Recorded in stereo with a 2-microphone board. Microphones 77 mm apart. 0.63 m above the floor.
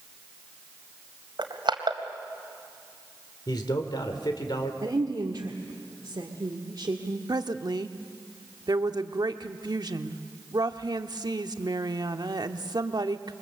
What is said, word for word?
He's doped out a fifty dollar... An Indian trick, said he, shaking. Presently, there was a great confusion. Rough hands seized Mariana, and somebody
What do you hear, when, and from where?
1.4 s crushing: 80° right, 2.5 m
3.5 s a man speaking: 65° left (ahead or behind), 2 m
4.8 s a woman speaking: 60° right (ahead or behind), 1.7 m
7.3 s a woman speaking: 60° right (ahead or behind), 1.1 m